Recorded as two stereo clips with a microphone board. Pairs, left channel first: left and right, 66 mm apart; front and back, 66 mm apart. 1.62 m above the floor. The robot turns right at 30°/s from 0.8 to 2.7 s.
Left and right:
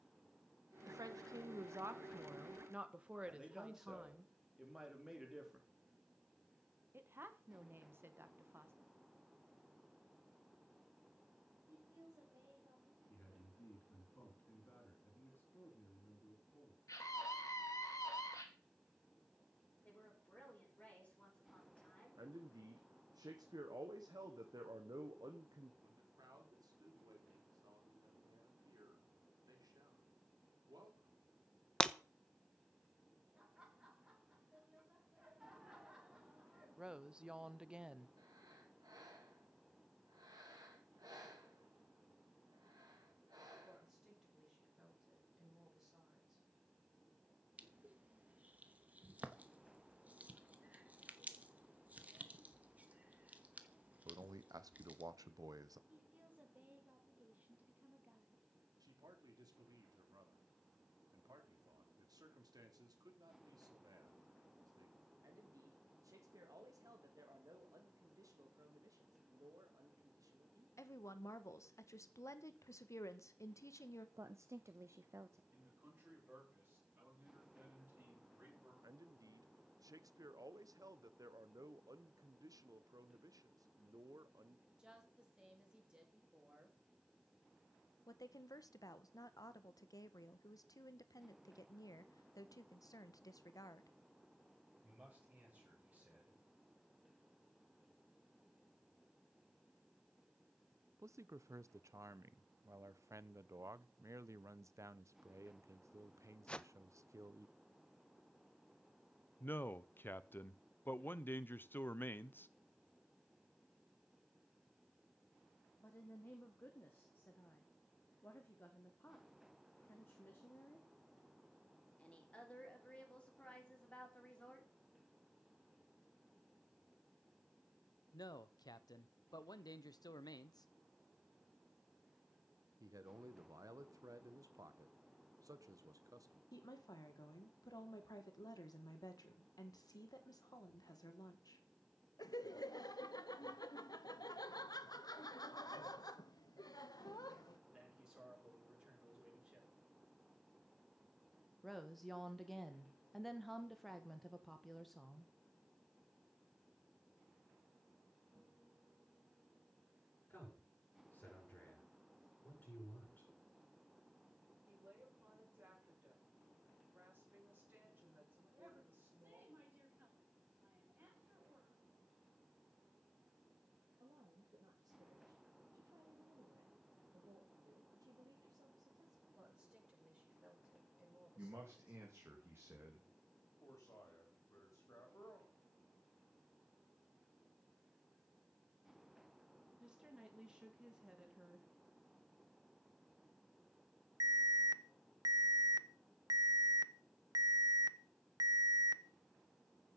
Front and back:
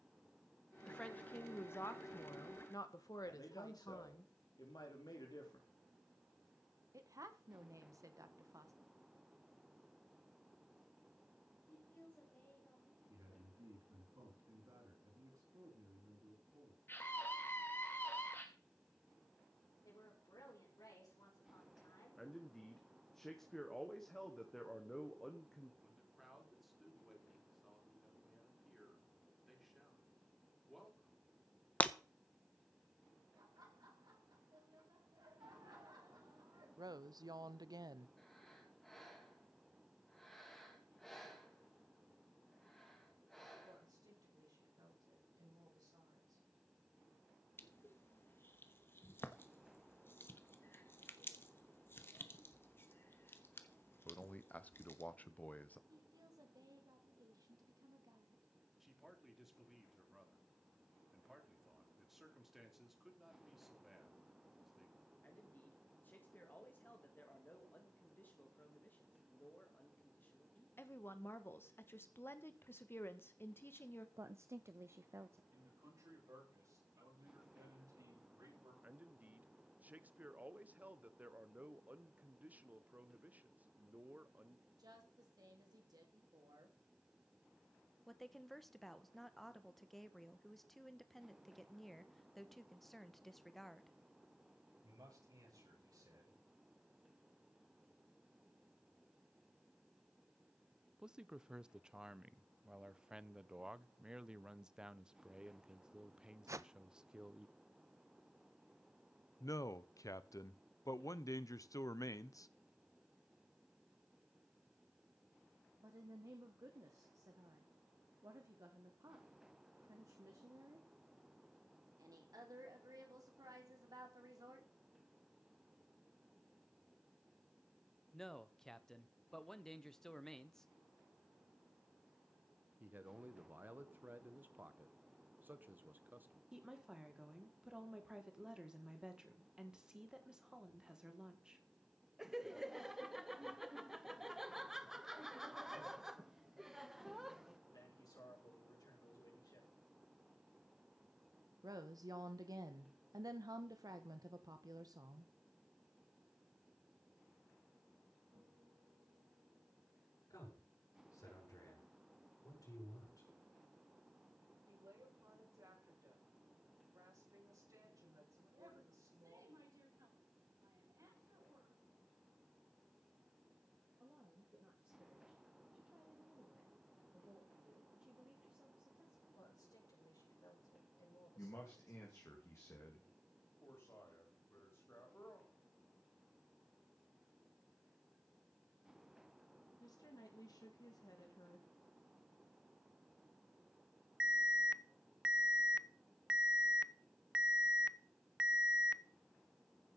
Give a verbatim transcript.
The French king moves off tomorrow, not before it is high time. It might have made a difference. It hath no name, said Doctor Fawcett. He feels a way though. He had indeed been bumped and battered by the extraordinary number of bullets. They were a brilliant race once upon a time. And indeed, Shakespeare always held that there are no unconfident. The crowd that stood waiting saw the young man appear. They shouted, "Welcome." Rose yawned again. For instinctively she felt it and more besides. I would only ask you to watch the boys. He feels a vague obligation to become a guide. She partly disbelieved her brother, and partly thought that circumstances could not be so bad as they were. And indeed, Shakespeare always held that there are no unconditional prohibitions, nor unconditional ease. Everyone marvels at your splendid perseverance in teaching your... But instinctively she felt it. In the country of darkness, our leader fled unseen to great birth. And indeed, Shakespeare always held that there are no unconditional prohibitions, nor un... Just the same as he did before. What they conversed about was not audible to Gabriel, who was too independent to get near, though too concerned to disregard. You must answer, he said. Pussy prefers the charming, while our friend the dog merely runs down his prey and takes little pains to show skill. No, Captain, but one danger still remains. But in the name of goodness, said I, what have you got in the pot? French missionary? Any other agreeable surprises about the resort? No, Captain, but one danger still remains. He had only the violet thread in his pocket, such as was custom. Keep my fire going, put all my private letters in my bedroom, and see that Miss Holland has her lunch. Then he sorrowfully returned to his waiting ship. Rose yawned again, and then hummed a fragment of a popular song. Come, said Andrea. What do you want? He lay upon a daffodil, grasping a stanchion that supported a small... Say, my dear cousin, I am at your work. Alarmed but not discouraged, she tried it anyway. The bolt flew, and she believed herself successful. But instinctively she felt it, and more besides. You must answer, he said. Of course I have. Better scrap her up. Mister Knightley shook his head at her.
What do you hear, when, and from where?
0.9 s a woman speaking: 75° right, 1.3 m; by 4.2 s 20° right, 1.3 m
3.2 s a man speaking: 5° right, 3 m
6.9 s a woman speaking: 145° right, 1.4 m
11.7 s a woman speaking: 60° right, 4.5 m
13.1 s a man speaking: 150° left, 4 m
16.9 s a scream: 55° left, 3 m
19.8 s a woman speaking: 20° left, 5.5 m
22.2 s a man speaking: 85° right, 1.3 m
25.8 s a man speaking: 90° right, 4 m
31.8 s breaking glass: 30° left, 0.7 m
33.4 s laughter: 170° right, 4.5 m
36.8 s a woman speaking: 165° right, 0.5 m
38.2 s breathing: 85° right, 3 m
43.6 s a woman speaking: 175° right, 8 m
47.6 s crushing: 35° right, 1.1 m
54.0 s a man speaking: 65° right, 0.9 m
55.9 s a woman speaking: 155° right, 2.5 m
58.8 s a man speaking: 95° right, 3 m
65.2 s a man speaking: 60° right, 2 m
70.8 s a woman speaking: 50° left, 1.2 m
74.2 s a woman speaking: 130° right, 0.6 m
75.5 s a man speaking: 155° right, 8.5 m
78.8 s a man speaking: 115° right, 0.9 m
84.8 s a woman speaking: 170° right, 3.5 m
88.1 s a woman speaking: 90° left, 1.0 m
94.8 s a man speaking: 155° right, 7.5 m
101.0 s a man speaking: 105° right, 0.6 m
106.5 s a whoosh: 160° left, 0.5 m
109.4 s a man speaking: 30° left, 0.7 m
115.8 s a woman speaking: 145° left, 1.7 m
122.0 s a woman speaking: 160° left, 3.5 m
128.1 s a man speaking: 85° left, 0.8 m
132.8 s a man speaking: 115° right, 1.2 m
136.5 s a woman speaking: 105° left, 2 m
142.2 s laughter: 95° left, 0.8 m
147.7 s a man speaking: 15° right, 5.5 m
151.6 s a woman speaking: 175° left, 1.1 m
158.3 s a guitar: 175° left, 6.5 m
160.3 s a man speaking: 30° left, 6 m
164.7 s a woman speaking: 150° right, 7 m
168.4 s a woman speaking: 145° right, 9 m
174.0 s a woman speaking: 115° right, 3 m
179.3 s a woman speaking: 15° right, 6 m
181.4 s a man speaking: 40° right, 2 m
183.4 s a man speaking: 45° left, 3.5 m
189.8 s a woman speaking: 15° right, 1.8 m
194.2 s an alarm: 105° right, 0.5 m